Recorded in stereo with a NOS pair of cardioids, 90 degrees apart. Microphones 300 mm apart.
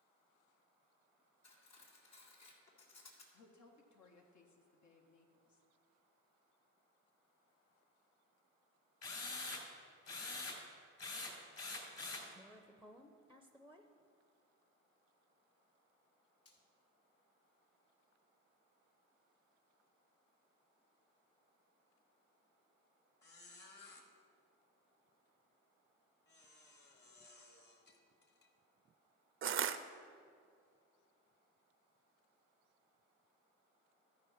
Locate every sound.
1.4 s cutlery clinking: 65° left, 2.5 m
3.3 s a woman speaking: 70° left, 1.5 m
9.0 s a drill: 65° left, 3 m
12.3 s a woman speaking: 5° left, 0.7 m
16.4 s frying: 50° left, 2.5 m
23.2 s a squeak: 35° left, 1.6 m
29.4 s crushing: 45° right, 0.6 m